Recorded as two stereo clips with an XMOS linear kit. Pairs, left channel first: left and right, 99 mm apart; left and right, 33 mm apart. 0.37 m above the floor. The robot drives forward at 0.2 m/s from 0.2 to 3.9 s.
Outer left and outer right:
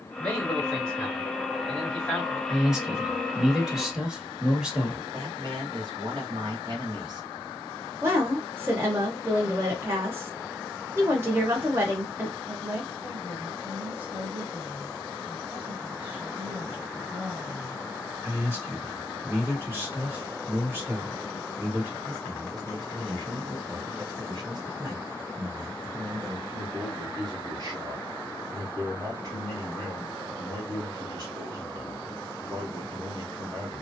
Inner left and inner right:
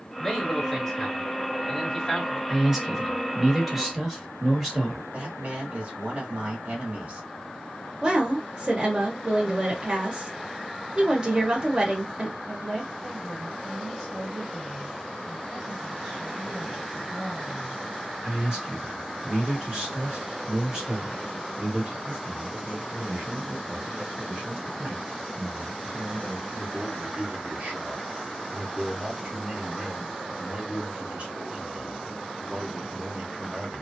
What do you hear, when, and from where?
0.2 s a man speaking: 10° left (ahead or behind), 1.2 m; by 2.4 s 5° left (ahead or behind), 1.5 m
2.5 s a man speaking: 10° right (ahead or behind), 1.1 m
5.1 s a man speaking: 50° right (ahead or behind), 1.6 m
8.0 s a woman speaking: 25° right (ahead or behind), 0.9 m
12.5 s a woman speaking: 15° right (ahead or behind), 1.8 m
18.2 s a man speaking: 25° right (ahead or behind), 1.7 m
22.0 s a man speaking: 50° right (ahead or behind), 2 m
26.5 s a man speaking: 45° right (ahead or behind), 1.1 m